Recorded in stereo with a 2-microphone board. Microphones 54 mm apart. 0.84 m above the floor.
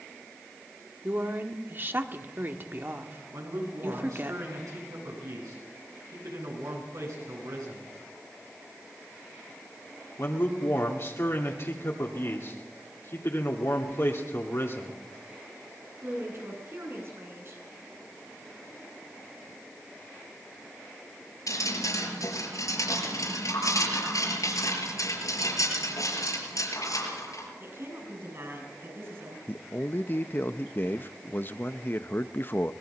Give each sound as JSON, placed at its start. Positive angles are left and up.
{"t": 1.0, "sound": "a woman speaking", "side_deg": -40, "distance_m": 1.7}
{"t": 3.3, "sound": "a man speaking", "side_deg": -80, "distance_m": 9.0}
{"t": 10.2, "sound": "a man speaking", "side_deg": 60, "distance_m": 2.5}
{"t": 16.0, "sound": "a woman speaking", "side_deg": -50, "distance_m": 9.5}
{"t": 21.5, "sound": "dripping", "side_deg": 80, "distance_m": 5.5}
{"t": 27.6, "sound": "a woman speaking", "side_deg": -50, "distance_m": 7.5}
{"t": 29.5, "sound": "a man speaking", "side_deg": 35, "distance_m": 0.7}